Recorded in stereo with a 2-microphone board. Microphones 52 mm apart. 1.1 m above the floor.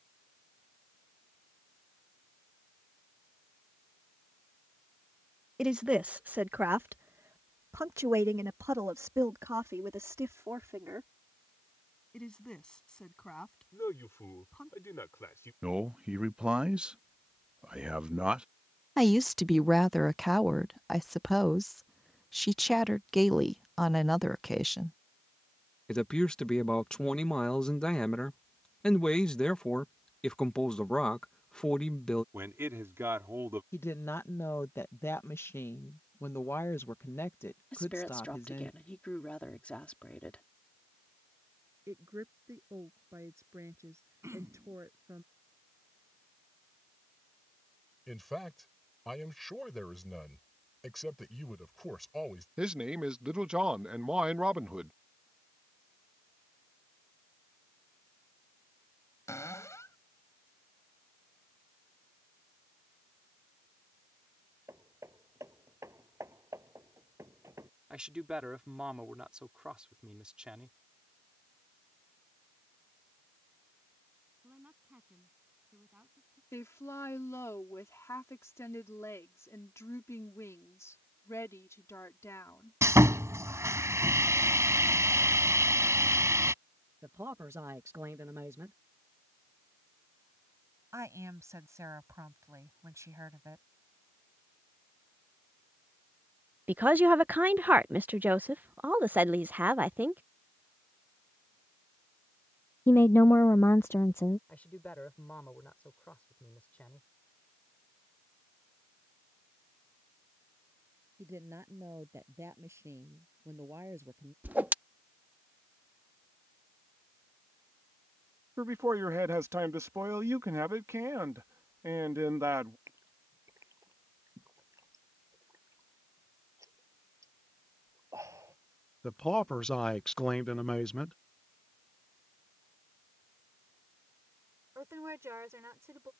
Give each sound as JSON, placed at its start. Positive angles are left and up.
{"t": 5.6, "sound": "a woman speaking", "side_deg": -15}
{"t": 12.1, "sound": "a woman speaking", "side_deg": 15}
{"t": 13.7, "sound": "a man speaking", "side_deg": 60}
{"t": 15.6, "sound": "a man speaking", "side_deg": -20}
{"t": 19.0, "sound": "a woman speaking", "side_deg": 0}
{"t": 25.9, "sound": "a man speaking", "side_deg": 15}
{"t": 32.3, "sound": "a man speaking", "side_deg": -50}
{"t": 33.7, "sound": "a woman speaking", "side_deg": 55}
{"t": 37.7, "sound": "a woman speaking", "side_deg": 25}
{"t": 41.9, "sound": "a woman speaking", "side_deg": -65}
{"t": 44.2, "sound": "throat clearing", "side_deg": -65}
{"t": 48.1, "sound": "a man speaking", "side_deg": 0}
{"t": 52.6, "sound": "a man speaking", "side_deg": -15}
{"t": 59.3, "sound": "a cupboard door", "side_deg": 70}
{"t": 64.7, "sound": "hammering", "side_deg": -75}
{"t": 67.9, "sound": "a man speaking", "side_deg": -15}
{"t": 74.4, "sound": "a woman speaking", "side_deg": -30}
{"t": 76.5, "sound": "a woman speaking", "side_deg": 65}
{"t": 82.8, "sound": "sawing", "side_deg": -65}
{"t": 87.0, "sound": "a man speaking", "side_deg": -65}
{"t": 90.9, "sound": "a woman speaking", "side_deg": -70}
{"t": 96.7, "sound": "a woman speaking", "side_deg": -35}
{"t": 102.9, "sound": "a woman speaking", "side_deg": 50}
{"t": 104.5, "sound": "a man speaking", "side_deg": 30}
{"t": 111.2, "sound": "a woman speaking", "side_deg": -60}
{"t": 114.4, "sound": "a whoosh", "side_deg": -35}
{"t": 118.6, "sound": "a man speaking", "side_deg": -70}
{"t": 122.9, "sound": "a gasp", "side_deg": -80}
{"t": 129.0, "sound": "a man speaking", "side_deg": 10}
{"t": 134.8, "sound": "a woman speaking", "side_deg": -60}